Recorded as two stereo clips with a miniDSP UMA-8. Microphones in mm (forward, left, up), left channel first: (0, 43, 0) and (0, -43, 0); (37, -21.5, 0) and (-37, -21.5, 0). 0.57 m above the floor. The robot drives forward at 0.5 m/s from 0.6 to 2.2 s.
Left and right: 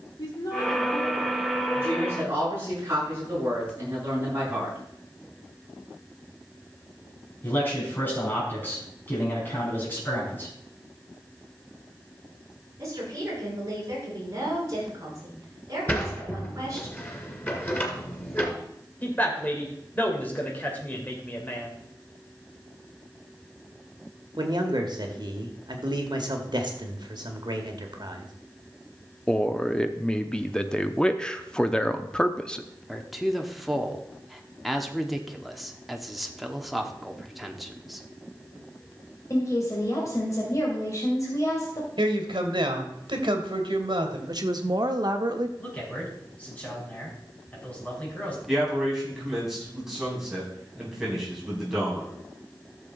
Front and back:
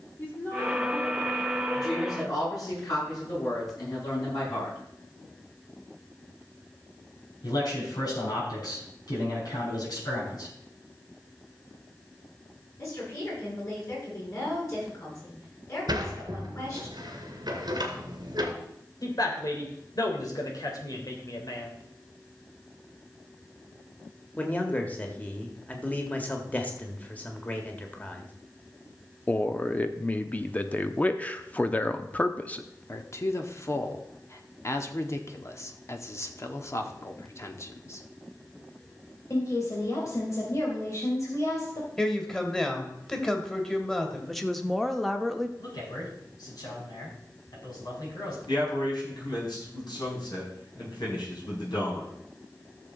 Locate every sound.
0.2 s a woman speaking: 60° left, 1.4 m; by 1.5 s 85° left, 1.3 m
1.7 s a woman speaking: 30° right, 7 m
7.4 s a man speaking: 25° left, 5 m
12.8 s a woman speaking: 40° right, 7.5 m
15.9 s a sliding door: 160° left, 1.9 m
19.0 s a man speaking: 25° left, 2.5 m
24.4 s a man speaking: 65° right, 1.7 m
29.3 s a man speaking: 30° left, 0.7 m
32.9 s a man speaking: straight ahead, 1.1 m
39.3 s a woman speaking: 40° left, 2.5 m
42.0 s a man speaking: 80° right, 1.9 m
44.3 s a woman speaking: 85° right, 1.0 m
45.6 s a man speaking: 20° left, 6 m
48.5 s a man speaking: 5° right, 5 m